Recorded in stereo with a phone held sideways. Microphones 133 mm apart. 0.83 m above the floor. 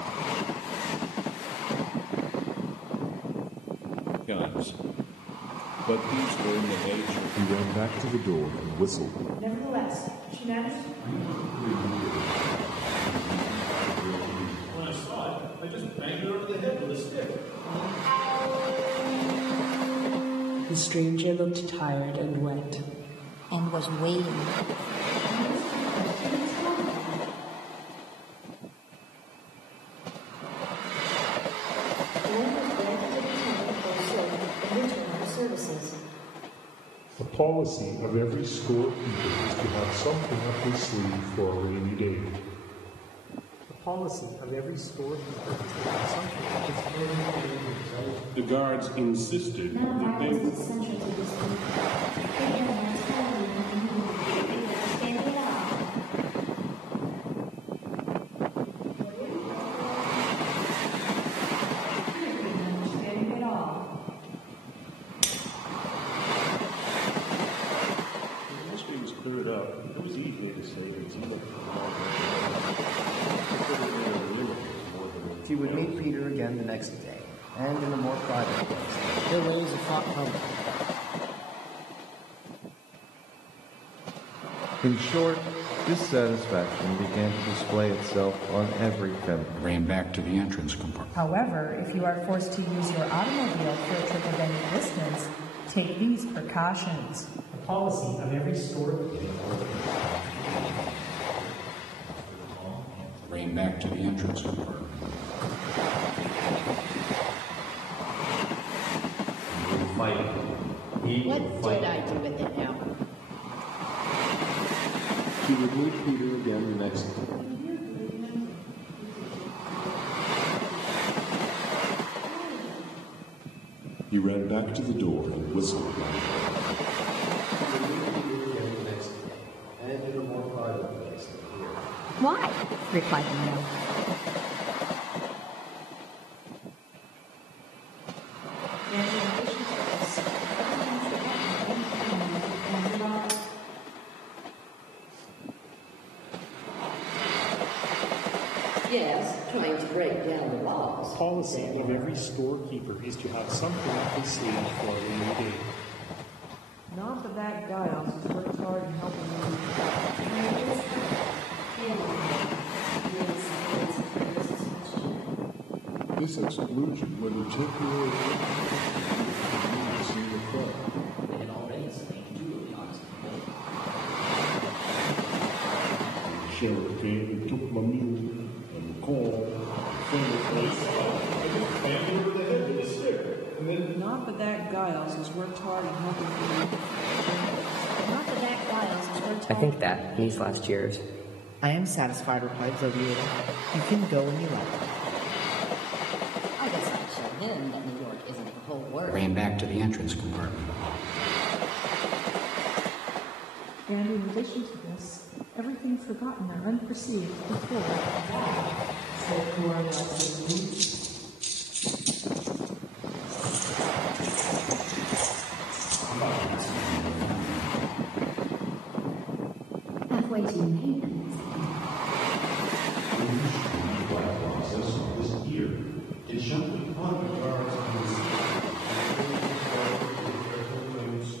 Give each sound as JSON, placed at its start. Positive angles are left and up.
{"t": 4.3, "sound": "a man speaking", "side_deg": 60, "distance_m": 0.8}
{"t": 7.4, "sound": "a man speaking", "side_deg": -20, "distance_m": 0.5}
{"t": 9.4, "sound": "a woman speaking", "side_deg": -70, "distance_m": 3.0}
{"t": 11.0, "sound": "a man speaking", "side_deg": -35, "distance_m": 5.0}
{"t": 14.7, "sound": "a man speaking", "side_deg": -35, "distance_m": 3.5}
{"t": 18.0, "sound": "a flute", "side_deg": -75, "distance_m": 2.5}
{"t": 20.7, "sound": "a woman speaking", "side_deg": -35, "distance_m": 1.1}
{"t": 23.5, "sound": "a woman speaking", "side_deg": 35, "distance_m": 0.5}
{"t": 25.3, "sound": "a woman speaking", "side_deg": 15, "distance_m": 5.0}
{"t": 32.3, "sound": "a woman speaking", "side_deg": -70, "distance_m": 2.5}
{"t": 37.2, "sound": "a man speaking", "side_deg": 50, "distance_m": 0.8}
{"t": 43.7, "sound": "a man speaking", "side_deg": 25, "distance_m": 1.0}
{"t": 46.9, "sound": "a man speaking", "side_deg": -35, "distance_m": 4.5}
{"t": 48.4, "sound": "a man speaking", "side_deg": -50, "distance_m": 1.0}
{"t": 49.7, "sound": "a woman speaking", "side_deg": -70, "distance_m": 2.5}
{"t": 54.3, "sound": "a woman speaking", "side_deg": 55, "distance_m": 3.0}
{"t": 59.0, "sound": "a woman speaking", "side_deg": 65, "distance_m": 4.0}
{"t": 62.1, "sound": "a woman speaking", "side_deg": 20, "distance_m": 5.0}
{"t": 65.2, "sound": "breaking glass", "side_deg": 55, "distance_m": 1.6}
{"t": 68.5, "sound": "a man speaking", "side_deg": 40, "distance_m": 1.3}
{"t": 75.5, "sound": "a man speaking", "side_deg": -15, "distance_m": 1.0}
{"t": 79.3, "sound": "a man speaking", "side_deg": 35, "distance_m": 0.6}
{"t": 84.8, "sound": "a man speaking", "side_deg": -5, "distance_m": 0.5}
{"t": 89.6, "sound": "a man speaking", "side_deg": -10, "distance_m": 0.7}
{"t": 91.2, "sound": "a woman speaking", "side_deg": 20, "distance_m": 1.2}
{"t": 97.5, "sound": "a man speaking", "side_deg": 5, "distance_m": 4.5}
{"t": 99.1, "sound": "a man speaking", "side_deg": -70, "distance_m": 4.5}
{"t": 103.2, "sound": "a man speaking", "side_deg": -40, "distance_m": 1.8}
{"t": 109.5, "sound": "a man speaking", "side_deg": 15, "distance_m": 3.5}
{"t": 111.3, "sound": "a woman speaking", "side_deg": -50, "distance_m": 1.2}
{"t": 115.4, "sound": "a man speaking", "side_deg": 40, "distance_m": 0.8}
{"t": 117.3, "sound": "a woman speaking", "side_deg": -30, "distance_m": 2.5}
{"t": 124.1, "sound": "a man speaking", "side_deg": 45, "distance_m": 1.0}
{"t": 127.6, "sound": "a man speaking", "side_deg": -55, "distance_m": 2.5}
{"t": 132.2, "sound": "a woman speaking", "side_deg": -10, "distance_m": 0.5}
{"t": 138.9, "sound": "a woman speaking", "side_deg": -55, "distance_m": 1.7}
{"t": 141.9, "sound": "a woman speaking", "side_deg": 20, "distance_m": 3.0}
{"t": 143.3, "sound": "a dropped coin", "side_deg": 5, "distance_m": 0.8}
{"t": 148.9, "sound": "a woman speaking", "side_deg": -65, "distance_m": 1.7}
{"t": 151.0, "sound": "a man speaking", "side_deg": 65, "distance_m": 0.9}
{"t": 156.9, "sound": "a woman speaking", "side_deg": 15, "distance_m": 1.1}
{"t": 160.3, "sound": "a woman speaking", "side_deg": 20, "distance_m": 5.5}
{"t": 166.2, "sound": "a man speaking", "side_deg": 40, "distance_m": 1.2}
{"t": 171.3, "sound": "a man speaking", "side_deg": 10, "distance_m": 3.0}
{"t": 176.3, "sound": "a man speaking", "side_deg": 55, "distance_m": 1.6}
{"t": 180.5, "sound": "a man speaking", "side_deg": 75, "distance_m": 2.5}
{"t": 183.9, "sound": "a woman speaking", "side_deg": -50, "distance_m": 1.0}
{"t": 188.0, "sound": "a woman speaking", "side_deg": -45, "distance_m": 1.1}
{"t": 189.5, "sound": "a man speaking", "side_deg": 15, "distance_m": 0.7}
{"t": 191.6, "sound": "a man speaking", "side_deg": -50, "distance_m": 0.7}
{"t": 196.6, "sound": "a woman speaking", "side_deg": 40, "distance_m": 1.3}
{"t": 199.1, "sound": "a man speaking", "side_deg": 0, "distance_m": 1.1}
{"t": 203.9, "sound": "a woman speaking", "side_deg": 25, "distance_m": 1.1}
{"t": 208.2, "sound": "a woman speaking", "side_deg": 15, "distance_m": 6.0}
{"t": 209.9, "sound": "a dropped coin", "side_deg": -55, "distance_m": 1.4}
{"t": 216.1, "sound": "a man speaking", "side_deg": 70, "distance_m": 4.5}
{"t": 220.1, "sound": "a woman speaking", "side_deg": -10, "distance_m": 1.5}
{"t": 223.2, "sound": "a man speaking", "side_deg": 30, "distance_m": 3.5}
{"t": 227.2, "sound": "a man speaking", "side_deg": -35, "distance_m": 3.5}